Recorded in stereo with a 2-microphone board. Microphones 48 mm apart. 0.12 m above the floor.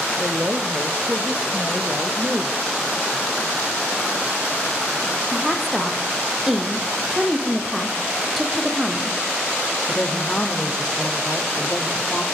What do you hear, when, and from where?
0.2 s a woman speaking: 35° right (ahead or behind), 2.5 m; by 2.6 s 15° right (ahead or behind), 3 m
5.3 s a woman speaking: 5° right (ahead or behind), 4 m
9.9 s a woman speaking: 20° left (ahead or behind), 5.5 m